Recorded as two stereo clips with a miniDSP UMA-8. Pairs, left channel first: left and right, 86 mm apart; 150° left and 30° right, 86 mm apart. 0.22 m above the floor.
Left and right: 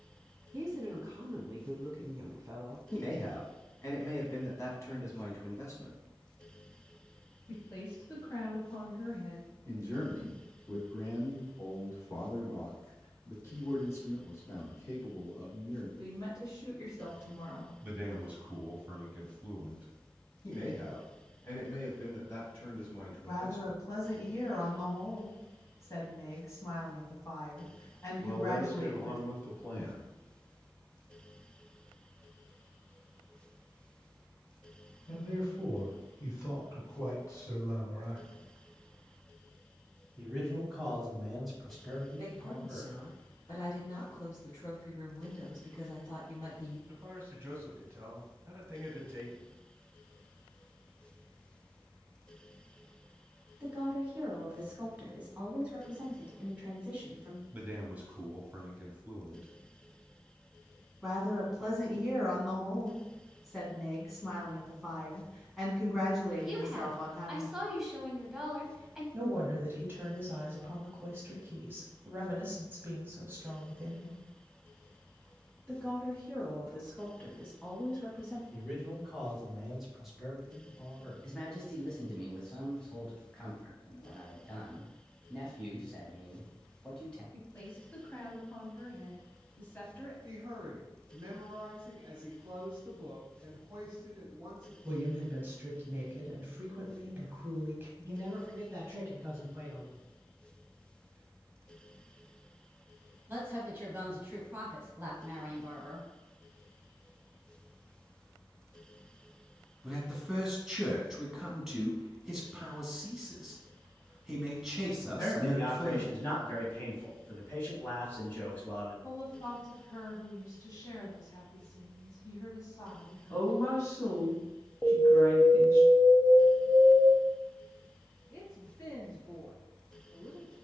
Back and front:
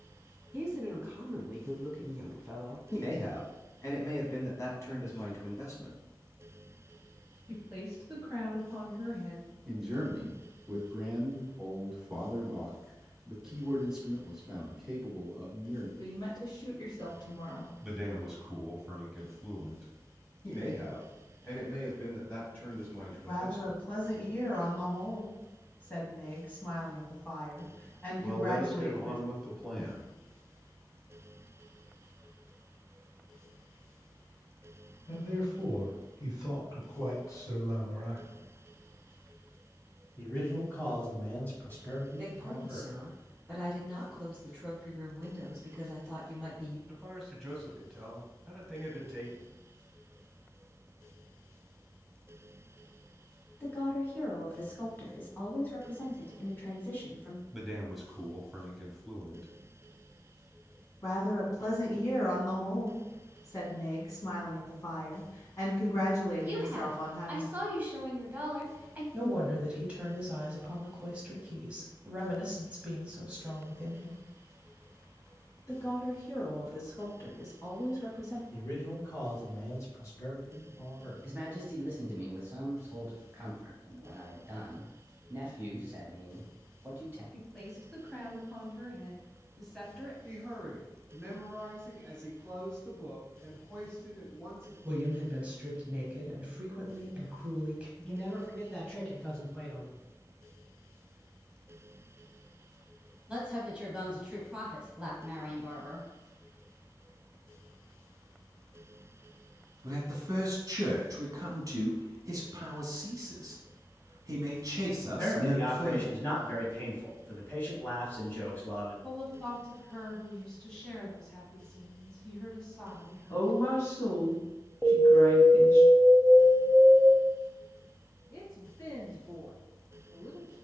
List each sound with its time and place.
0.5 s a woman speaking: 100° right, 1.2 m
2.9 s a man speaking: 120° left, 1.3 m
7.5 s a woman speaking: 60° left, 1.4 m
9.6 s a man speaking: 55° left, 1.4 m
16.0 s a woman speaking: 135° left, 1.8 m
17.8 s a man speaking: 105° right, 1.3 m
20.4 s a man speaking: 105° left, 1.2 m
23.3 s a woman speaking: 90° left, 1.4 m
28.2 s a man speaking: 65° left, 1.0 m
35.1 s a man speaking: 120° left, 1.9 m
40.2 s a man speaking: straight behind, 1.4 m
42.2 s a woman speaking: 65° left, 1.4 m
46.9 s a man speaking: 125° right, 1.7 m
53.6 s a woman speaking: 155° right, 1.4 m
57.5 s a man speaking: 120° right, 1.0 m
61.0 s a woman speaking: straight behind, 1.5 m
66.4 s a woman speaking: 15° right, 1.0 m
69.1 s a woman speaking: 85° right, 1.1 m
75.7 s a woman speaking: 160° left, 2.0 m
78.5 s a man speaking: 175° right, 1.8 m
81.2 s a man speaking: 15° left, 1.6 m
87.3 s a woman speaking: 60° left, 1.1 m
90.2 s a woman speaking: 130° right, 1.2 m
94.8 s a woman speaking: 80° right, 1.0 m
98.0 s a man speaking: 130° right, 1.9 m
103.3 s a woman speaking: 95° right, 1.5 m
109.8 s a man speaking: 5° right, 1.4 m
115.1 s a man speaking: 120° left, 1.5 m
119.0 s a woman speaking: 75° left, 1.2 m
123.3 s a woman speaking: 115° left, 1.2 m
124.8 s an alarm: 75° left, 0.7 m
128.3 s a woman speaking: 145° left, 1.6 m